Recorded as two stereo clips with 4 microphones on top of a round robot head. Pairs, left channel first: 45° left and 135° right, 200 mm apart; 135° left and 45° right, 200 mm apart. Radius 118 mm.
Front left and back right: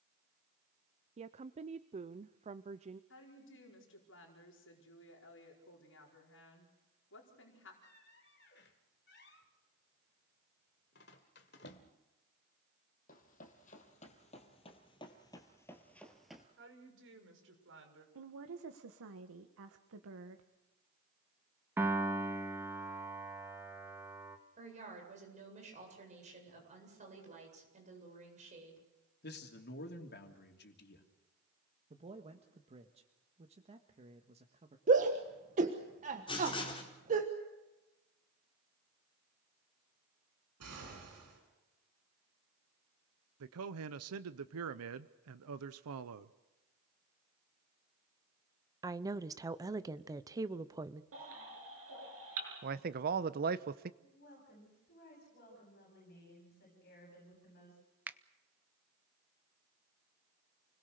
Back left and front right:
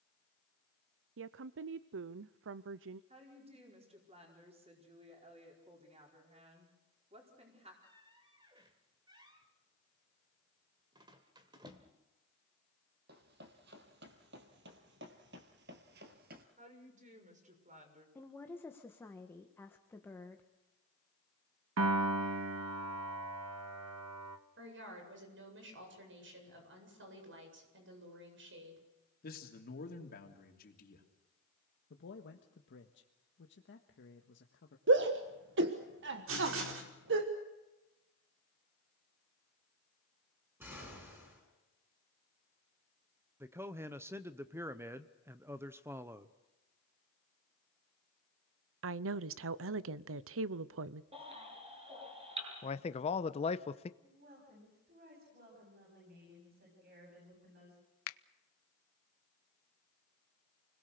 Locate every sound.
1.2 s a woman speaking: 70° right, 0.5 m
3.1 s a woman speaking: 15° left, 4.5 m
7.8 s a squeak: 20° left, 1.6 m
13.1 s running footsteps: 5° right, 3 m; by 16.5 s 50° right, 1.8 m
16.6 s a woman speaking: 100° right, 5.5 m
18.1 s a woman speaking: 145° right, 1.6 m
21.8 s a piano: 55° right, 1.9 m
24.6 s a woman speaking: 75° right, 8 m
29.2 s a man speaking: 85° left, 3 m
31.9 s a man speaking: 165° left, 1.5 m
34.9 s a shout: 75° right, 1.4 m
36.3 s writing: 20° right, 4.5 m
40.6 s an explosion: 125° right, 9.5 m
43.4 s a man speaking: 125° right, 0.8 m
48.8 s a woman speaking: 60° right, 0.8 m
51.1 s a baby crying: 110° right, 9.5 m
52.6 s a man speaking: 170° right, 0.7 m
54.0 s a woman speaking: straight ahead, 10 m
58.1 s a finger snap: 145° left, 0.7 m